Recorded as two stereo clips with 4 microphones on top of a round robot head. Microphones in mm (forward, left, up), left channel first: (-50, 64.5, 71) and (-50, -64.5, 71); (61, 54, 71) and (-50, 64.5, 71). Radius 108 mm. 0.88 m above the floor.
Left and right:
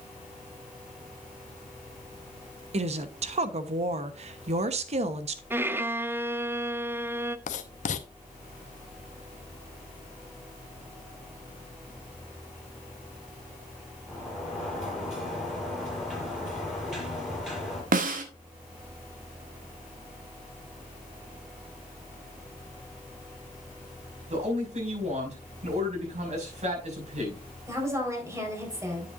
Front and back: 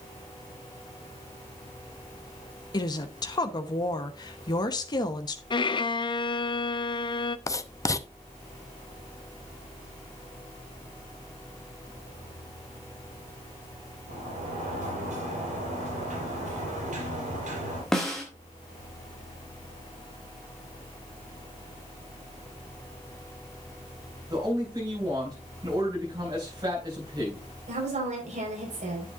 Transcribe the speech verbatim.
It is a tug of war. Your skill is... The only thing you want in order to become as fat as a pig. That was all Aunt Hannah had said.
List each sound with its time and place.
2.7 s a woman speaking: 60° right, 1.0 m
5.5 s a violin: 25° right, 0.5 m
7.5 s writing: 60° left, 0.7 m
14.1 s a sliding door: 175° right, 5.5 m
17.9 s a snare drum: 90° right, 1.5 m
24.3 s a man speaking: 120° right, 5.5 m
27.7 s a woman speaking: 160° right, 4.5 m